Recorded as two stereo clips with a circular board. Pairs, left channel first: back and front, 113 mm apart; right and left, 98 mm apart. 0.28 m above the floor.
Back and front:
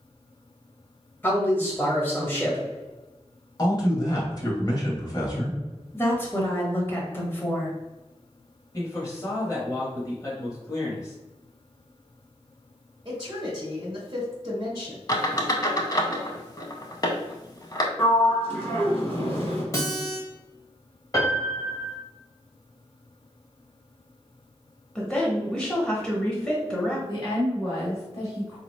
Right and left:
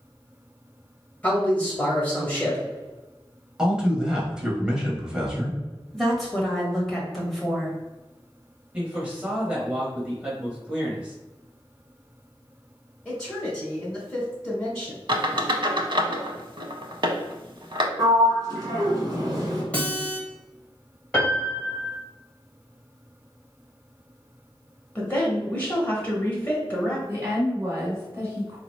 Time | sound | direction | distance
1.2 | a man speaking | 135° right | 1.1 m
3.6 | a man speaking | 170° left | 1.1 m
5.9 | a woman speaking | 170° right | 1.0 m
8.7 | a man speaking | 160° left | 1.0 m
13.1 | a woman speaking | straight ahead | 1.1 m
15.1 | a squeak | 125° left | 0.5 m
18.0 | a sliding door | 120° left | 1.7 m
19.7 | a guitar | 155° right | 1.2 m
21.1 | a piano | 155° right | 1.5 m
24.9 | a woman speaking | 110° right | 0.9 m
27.1 | a woman speaking | 145° left | 1.7 m